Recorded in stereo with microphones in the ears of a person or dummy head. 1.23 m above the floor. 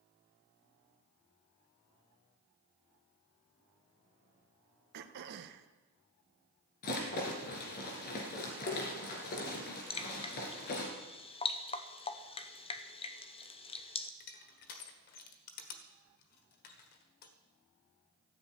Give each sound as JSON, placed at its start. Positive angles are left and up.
{"t": 4.9, "sound": "throat clearing", "side_deg": -60, "distance_m": 1.0}
{"t": 6.8, "sound": "a rattle", "side_deg": 50, "distance_m": 3.0}
{"t": 9.9, "sound": "dripping", "side_deg": 25, "distance_m": 0.7}
{"t": 14.2, "sound": "crushing", "side_deg": 50, "distance_m": 1.3}